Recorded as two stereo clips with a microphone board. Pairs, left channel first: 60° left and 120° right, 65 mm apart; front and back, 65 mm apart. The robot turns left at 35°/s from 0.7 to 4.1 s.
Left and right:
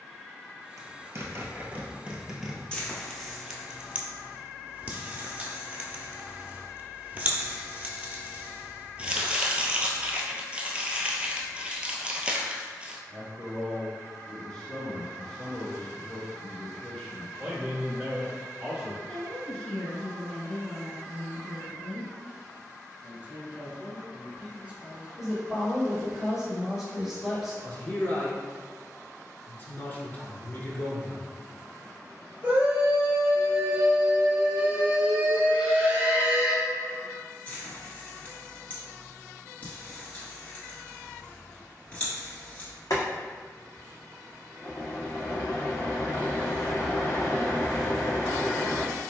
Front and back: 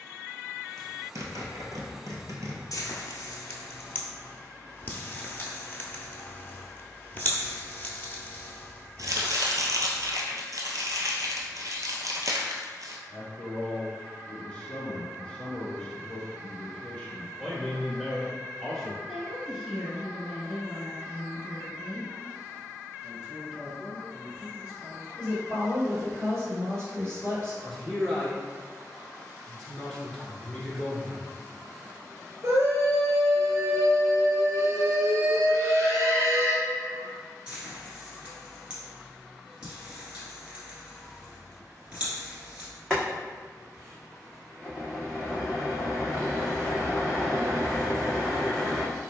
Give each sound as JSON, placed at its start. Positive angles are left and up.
{"t": 0.8, "sound": "a zipper", "azimuth_deg": -145, "distance_m": 0.9}
{"t": 2.7, "sound": "frying", "azimuth_deg": -10, "distance_m": 0.6}
{"t": 9.0, "sound": "chopping", "azimuth_deg": 170, "distance_m": 0.6}
{"t": 13.1, "sound": "a man speaking", "azimuth_deg": 15, "distance_m": 1.1}
{"t": 17.4, "sound": "a man speaking", "azimuth_deg": -70, "distance_m": 1.1}
{"t": 19.1, "sound": "a woman speaking", "azimuth_deg": 100, "distance_m": 1.3}
{"t": 23.0, "sound": "a man speaking", "azimuth_deg": -105, "distance_m": 1.5}
{"t": 25.2, "sound": "a woman speaking", "azimuth_deg": 160, "distance_m": 1.7}
{"t": 27.6, "sound": "a man speaking", "azimuth_deg": 65, "distance_m": 1.2}
{"t": 32.4, "sound": "a scream", "azimuth_deg": 180, "distance_m": 1.6}
{"t": 37.5, "sound": "frying", "azimuth_deg": 110, "distance_m": 1.6}
{"t": 42.9, "sound": "boiling", "azimuth_deg": 75, "distance_m": 1.3}